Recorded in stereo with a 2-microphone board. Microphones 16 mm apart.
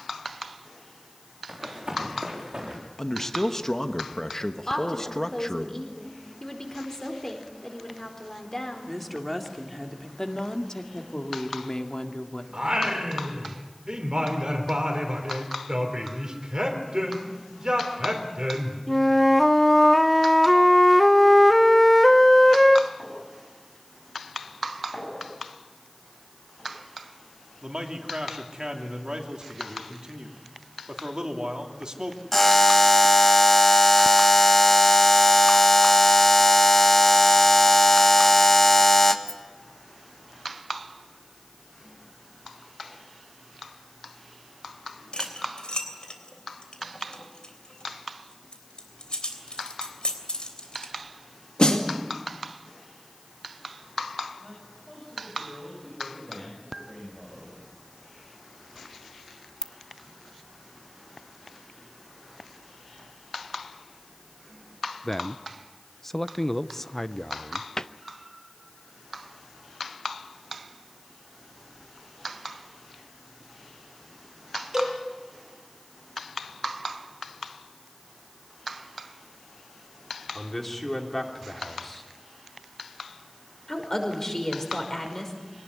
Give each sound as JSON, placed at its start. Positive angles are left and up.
{"t": 1.5, "sound": "running footsteps", "side_deg": -35, "distance_m": 8.5}
{"t": 3.0, "sound": "a man speaking", "side_deg": 30, "distance_m": 1.0}
{"t": 4.7, "sound": "a woman speaking", "side_deg": 30, "distance_m": 4.5}
{"t": 8.9, "sound": "a woman speaking", "side_deg": 5, "distance_m": 2.5}
{"t": 10.2, "sound": "a woman speaking", "side_deg": 40, "distance_m": 2.0}
{"t": 12.5, "sound": "singing", "side_deg": -45, "distance_m": 3.5}
{"t": 18.9, "sound": "a flute", "side_deg": 5, "distance_m": 0.7}
{"t": 23.0, "sound": "a clink", "side_deg": 35, "distance_m": 6.5}
{"t": 27.6, "sound": "a man speaking", "side_deg": -55, "distance_m": 3.0}
{"t": 32.3, "sound": "a buzzer", "side_deg": 15, "distance_m": 1.4}
{"t": 39.3, "sound": "a rattle", "side_deg": 15, "distance_m": 2.5}
{"t": 45.1, "sound": "cutlery clinking", "side_deg": 75, "distance_m": 3.0}
{"t": 51.6, "sound": "a snare drum", "side_deg": 70, "distance_m": 2.5}
{"t": 54.4, "sound": "a man speaking", "side_deg": 35, "distance_m": 8.5}
{"t": 59.6, "sound": "a ringtone", "side_deg": 40, "distance_m": 1.1}
{"t": 65.0, "sound": "a man speaking", "side_deg": 25, "distance_m": 0.7}
{"t": 67.8, "sound": "a cupboard door", "side_deg": 35, "distance_m": 0.5}
{"t": 74.7, "sound": "a cowbell", "side_deg": -25, "distance_m": 7.5}
{"t": 80.3, "sound": "a man speaking", "side_deg": 15, "distance_m": 3.0}
{"t": 83.7, "sound": "a woman speaking", "side_deg": 20, "distance_m": 5.5}